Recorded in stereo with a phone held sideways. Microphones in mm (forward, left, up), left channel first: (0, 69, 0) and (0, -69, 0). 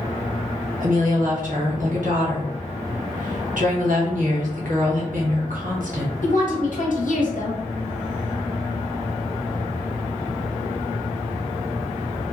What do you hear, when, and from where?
0.8 s a woman speaking: 75° right (ahead or behind), 1.1 m
6.2 s a woman speaking: 70° left (ahead or behind), 1.0 m